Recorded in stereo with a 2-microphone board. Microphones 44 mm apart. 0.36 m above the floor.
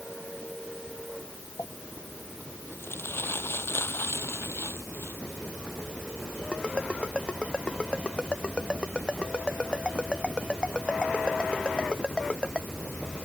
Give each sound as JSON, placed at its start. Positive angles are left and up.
{"t": 1.6, "sound": "crumpling", "side_deg": 65}
{"t": 6.5, "sound": "a ringtone", "side_deg": 25}